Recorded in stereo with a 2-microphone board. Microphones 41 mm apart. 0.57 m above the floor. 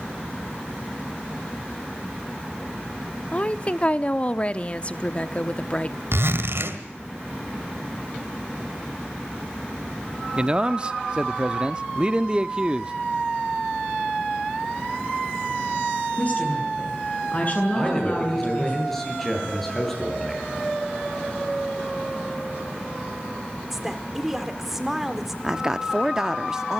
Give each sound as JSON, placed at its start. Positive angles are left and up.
{"t": 3.3, "sound": "a woman speaking", "side_deg": 30, "distance_m": 0.7}
{"t": 6.1, "sound": "a zipper", "side_deg": -75, "distance_m": 2.0}
{"t": 10.4, "sound": "a man speaking", "side_deg": -25, "distance_m": 0.6}
{"t": 16.2, "sound": "a woman speaking", "side_deg": 40, "distance_m": 8.5}
{"t": 17.8, "sound": "a man speaking", "side_deg": 5, "distance_m": 8.0}
{"t": 23.7, "sound": "a woman speaking", "side_deg": -5, "distance_m": 2.0}
{"t": 25.4, "sound": "a woman speaking", "side_deg": -15, "distance_m": 0.7}